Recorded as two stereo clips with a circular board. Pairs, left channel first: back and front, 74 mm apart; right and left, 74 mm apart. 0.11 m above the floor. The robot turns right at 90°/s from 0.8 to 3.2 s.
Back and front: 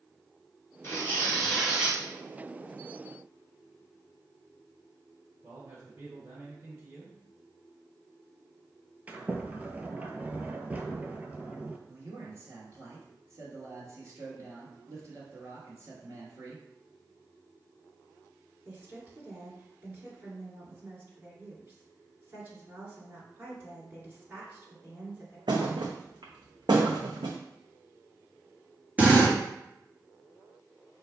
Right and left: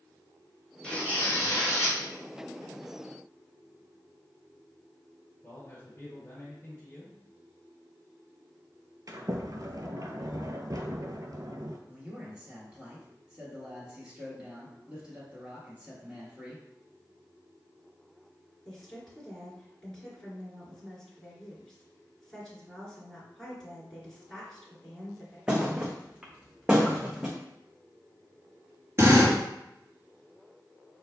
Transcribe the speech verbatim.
Well, have the people done anything to you? Well, you're in a sad plight, said the lad as he strode down, lifted up the rock, and set the man free. They stripped the dead and took from them what was most for their use. Such as were also not quite dead they dispatched with the ends of their fingers.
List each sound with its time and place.
0.8 s tearing paper: 160° right, 1.8 m; by 2.0 s 55° right, 1.8 m
5.4 s a man speaking: 40° right, 1.7 m
9.1 s a sliding door: 65° left, 0.6 m
11.9 s a man speaking: 20° left, 2.5 m
18.6 s a woman speaking: 15° right, 1.9 m
25.5 s a thud: 10° left, 1.0 m
29.0 s a drill: 55° left, 1.9 m